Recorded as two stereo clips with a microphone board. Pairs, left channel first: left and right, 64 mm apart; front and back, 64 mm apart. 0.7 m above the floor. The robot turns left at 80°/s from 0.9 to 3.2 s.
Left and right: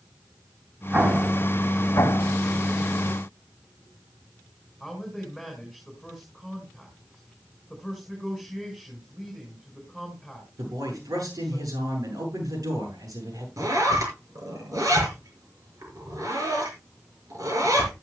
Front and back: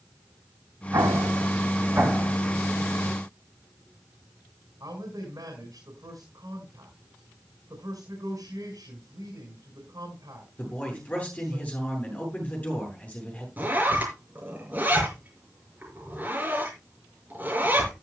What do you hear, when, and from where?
0.9 s an explosion: 165° right, 2.5 m; by 2.3 s 85° left, 2.5 m
4.8 s a man speaking: 175° right, 4.5 m
10.6 s a man speaking: 70° right, 7.5 m
13.6 s a zipper: 120° right, 5.5 m